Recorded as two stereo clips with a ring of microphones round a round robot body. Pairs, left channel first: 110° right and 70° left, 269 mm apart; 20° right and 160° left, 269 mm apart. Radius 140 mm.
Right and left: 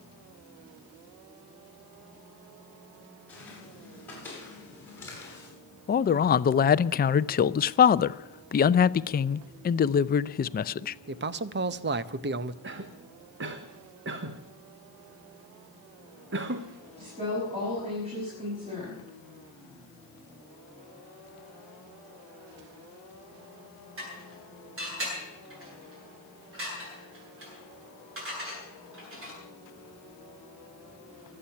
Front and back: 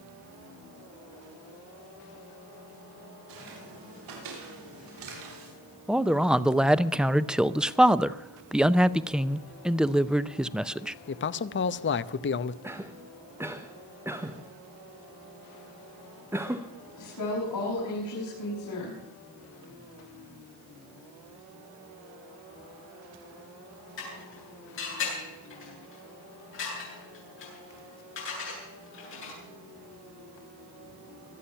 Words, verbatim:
Farther on, the lad encountered Tilda's father, the unhappy king, and delivered his message. The Apostle Paul's life would be almost... Expel all anxious concern.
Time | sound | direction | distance
3.3 | footsteps | 160° left | 8 m
5.9 | a man speaking | 120° right | 0.6 m
11.1 | a man speaking | 20° left | 0.8 m
12.6 | a cough | 80° left | 1.0 m
17.0 | a woman speaking | straight ahead | 7 m
24.0 | dishes clattering | 25° left | 9.5 m